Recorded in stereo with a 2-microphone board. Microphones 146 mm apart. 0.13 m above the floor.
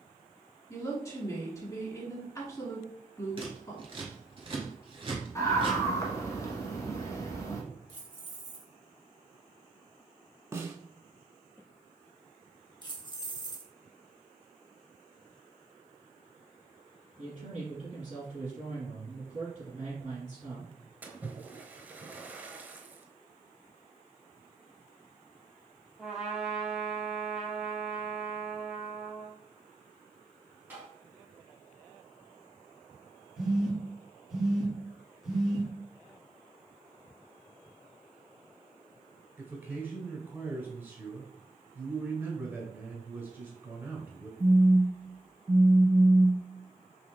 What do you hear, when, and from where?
0.7 s a woman speaking: 20° left (ahead or behind), 1.1 m
3.4 s scissors: 35° right (ahead or behind), 1.1 m
5.3 s a scream: 20° left (ahead or behind), 1.3 m
7.9 s keys jangling: 60° right (ahead or behind), 1.4 m
10.5 s a snare drum: 20° right (ahead or behind), 0.7 m
12.8 s keys jangling: 35° left (ahead or behind), 0.9 m
17.2 s a man speaking: 45° right (ahead or behind), 2.0 m
21.0 s a splash: 10° right (ahead or behind), 0.6 m
26.0 s a trumpet: 5° right (ahead or behind), 1.0 m
30.7 s tapping: 15° right (ahead or behind), 2 m
33.4 s a phone buzzing: 5° right (ahead or behind), 1.9 m
39.4 s a man speaking: 15° right (ahead or behind), 1.2 m
44.4 s a phone buzzing: 10° right (ahead or behind), 0.5 m